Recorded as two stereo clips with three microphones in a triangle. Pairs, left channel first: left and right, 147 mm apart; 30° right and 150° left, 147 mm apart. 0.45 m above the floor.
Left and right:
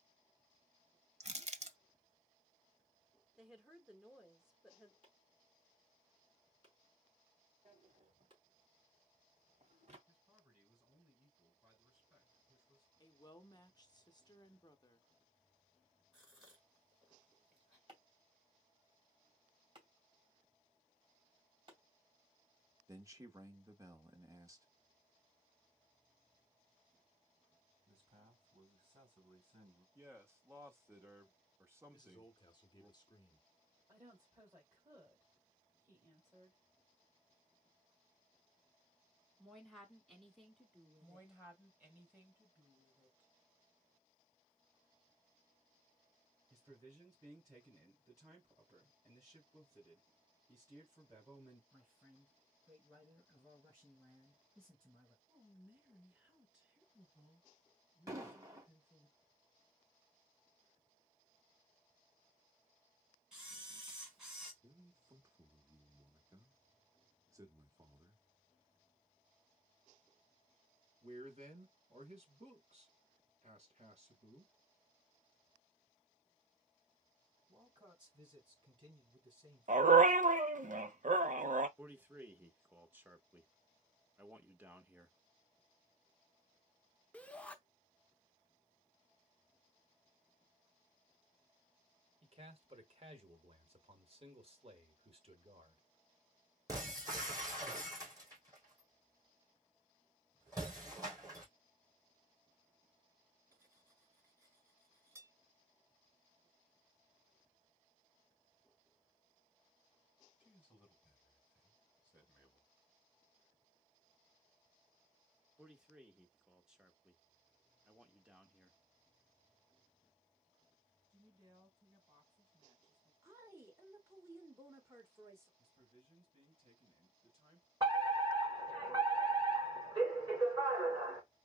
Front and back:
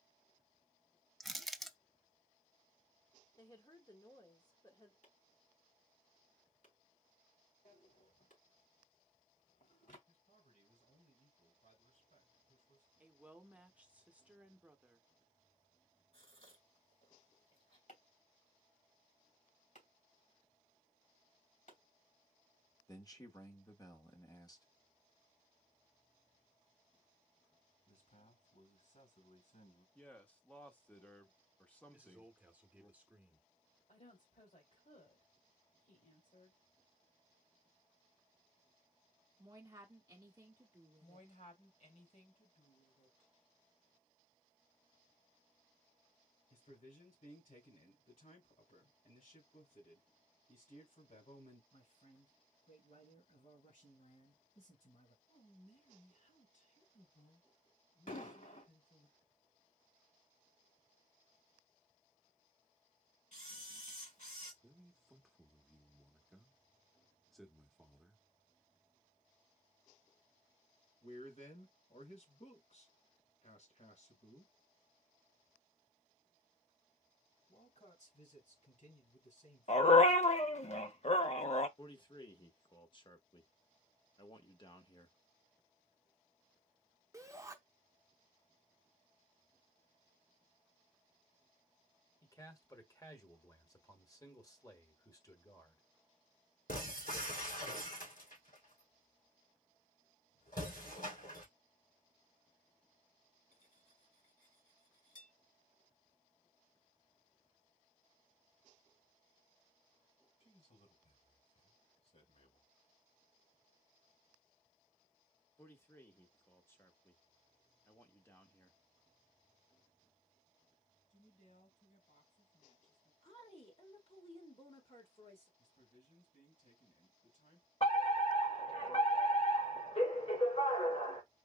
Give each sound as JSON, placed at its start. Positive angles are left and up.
{"t": 1.2, "sound": "crushing", "azimuth_deg": -120, "distance_m": 0.5}
{"t": 3.4, "sound": "a woman speaking", "azimuth_deg": -10, "distance_m": 1.2}
{"t": 5.0, "sound": "chopping", "azimuth_deg": -40, "distance_m": 3.5}
{"t": 7.7, "sound": "a drawer", "azimuth_deg": -55, "distance_m": 1.3}
{"t": 10.1, "sound": "a man speaking", "azimuth_deg": -20, "distance_m": 3.5}
{"t": 13.0, "sound": "a woman speaking", "azimuth_deg": 80, "distance_m": 0.8}
{"t": 16.1, "sound": "a gasp", "azimuth_deg": -5, "distance_m": 2.0}
{"t": 17.9, "sound": "chopping", "azimuth_deg": -40, "distance_m": 2.5}
{"t": 22.9, "sound": "a man speaking", "azimuth_deg": -50, "distance_m": 0.9}
{"t": 27.9, "sound": "a man speaking", "azimuth_deg": -40, "distance_m": 2.5}
{"t": 29.9, "sound": "a man speaking", "azimuth_deg": -85, "distance_m": 0.8}
{"t": 31.9, "sound": "a man speaking", "azimuth_deg": 85, "distance_m": 0.8}
{"t": 33.9, "sound": "a woman speaking", "azimuth_deg": -20, "distance_m": 2.0}
{"t": 39.4, "sound": "a woman speaking", "azimuth_deg": -175, "distance_m": 1.4}
{"t": 41.0, "sound": "a woman speaking", "azimuth_deg": -10, "distance_m": 1.9}
{"t": 46.5, "sound": "a man speaking", "azimuth_deg": -30, "distance_m": 2.5}
{"t": 51.7, "sound": "a man speaking", "azimuth_deg": -10, "distance_m": 2.5}
{"t": 55.3, "sound": "a woman speaking", "azimuth_deg": -15, "distance_m": 3.0}
{"t": 58.1, "sound": "an explosion", "azimuth_deg": -25, "distance_m": 2.0}
{"t": 63.3, "sound": "a camera shutter", "azimuth_deg": -5, "distance_m": 1.6}
{"t": 64.6, "sound": "a man speaking", "azimuth_deg": -115, "distance_m": 0.9}
{"t": 71.0, "sound": "a man speaking", "azimuth_deg": -55, "distance_m": 2.0}
{"t": 77.5, "sound": "a man speaking", "azimuth_deg": -40, "distance_m": 3.0}
{"t": 79.7, "sound": "a dog barking", "azimuth_deg": -65, "distance_m": 0.6}
{"t": 81.8, "sound": "a man speaking", "azimuth_deg": -25, "distance_m": 0.8}
{"t": 87.1, "sound": "a shout", "azimuth_deg": 155, "distance_m": 0.7}
{"t": 92.2, "sound": "a man speaking", "azimuth_deg": -85, "distance_m": 1.2}
{"t": 96.7, "sound": "breaking glass", "azimuth_deg": -25, "distance_m": 2.5}
{"t": 103.5, "sound": "cutlery clinking", "azimuth_deg": -20, "distance_m": 2.0}
{"t": 110.4, "sound": "a man speaking", "azimuth_deg": -10, "distance_m": 2.0}
{"t": 115.6, "sound": "a man speaking", "azimuth_deg": -15, "distance_m": 0.8}
{"t": 121.1, "sound": "a woman speaking", "azimuth_deg": -30, "distance_m": 3.0}
{"t": 123.2, "sound": "a woman speaking", "azimuth_deg": -30, "distance_m": 1.5}
{"t": 125.6, "sound": "a man speaking", "azimuth_deg": -45, "distance_m": 2.0}
{"t": 127.8, "sound": "a fire alarm", "azimuth_deg": -40, "distance_m": 3.0}